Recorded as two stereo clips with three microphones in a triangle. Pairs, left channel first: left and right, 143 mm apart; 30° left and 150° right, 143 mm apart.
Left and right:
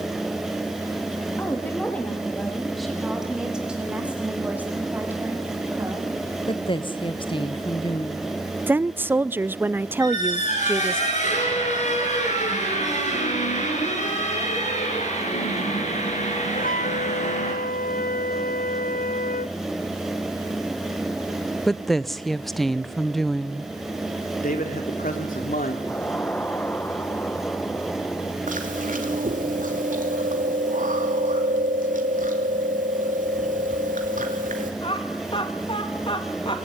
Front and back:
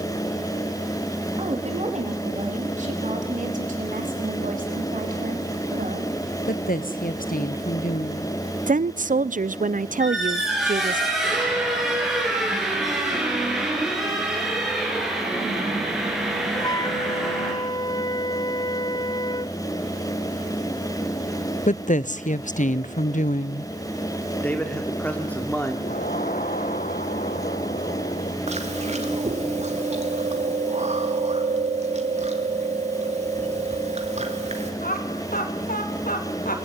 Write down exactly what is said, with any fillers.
Oh, good morning, Uncle Billy. She called me into the last minute voice of the Hello. With this, he abstained from doing it. Send soldiers when I tell you, Judas. With this, he abstained from doing. David had the presence of mind.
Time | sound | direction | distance
1.4 | a woman speaking | 165° left | 3.5 m
6.5 | a woman speaking | 35° left | 1.6 m
8.7 | a woman speaking | 165° right | 0.6 m
10.0 | a squeak | 120° left | 5.5 m
16.5 | a flute | 90° left | 0.6 m
21.7 | a woman speaking | straight ahead | 0.6 m
24.4 | a man speaking | 110° left | 3.5 m
25.8 | an explosion | 15° left | 1.1 m
28.5 | chewing | 110° right | 3 m
34.8 | laughter | 35° left | 2.5 m